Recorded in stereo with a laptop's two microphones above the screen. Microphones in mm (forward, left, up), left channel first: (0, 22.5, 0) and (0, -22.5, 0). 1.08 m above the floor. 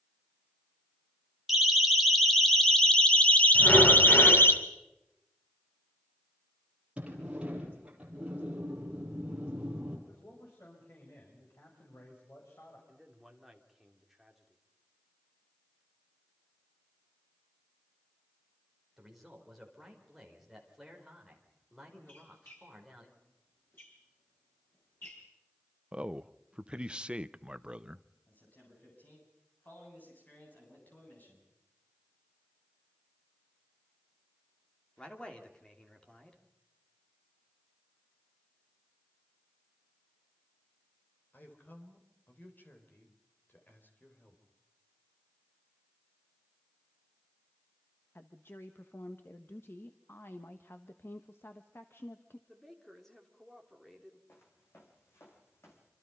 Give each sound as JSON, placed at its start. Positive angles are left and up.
{"t": 1.5, "sound": "a siren", "side_deg": -5, "distance_m": 3.0}
{"t": 3.5, "sound": "breathing", "side_deg": 80, "distance_m": 6.5}
{"t": 7.0, "sound": "a sliding door", "side_deg": -25, "distance_m": 4.5}
{"t": 10.1, "sound": "a man speaking", "side_deg": 85, "distance_m": 7.0}
{"t": 12.9, "sound": "a man speaking", "side_deg": -5, "distance_m": 2.5}
{"t": 19.0, "sound": "a man speaking", "side_deg": -5, "distance_m": 4.5}
{"t": 22.1, "sound": "a squeak", "side_deg": 60, "distance_m": 8.5}
{"t": 25.9, "sound": "a man speaking", "side_deg": -25, "distance_m": 0.7}
{"t": 28.3, "sound": "a man speaking", "side_deg": 40, "distance_m": 8.5}
{"t": 35.0, "sound": "a man speaking", "side_deg": 20, "distance_m": 2.5}
{"t": 41.3, "sound": "a man speaking", "side_deg": 50, "distance_m": 3.5}
{"t": 48.1, "sound": "a woman speaking", "side_deg": 65, "distance_m": 1.3}
{"t": 52.5, "sound": "a woman speaking", "side_deg": 10, "distance_m": 3.0}
{"t": 54.3, "sound": "footsteps", "side_deg": 70, "distance_m": 5.0}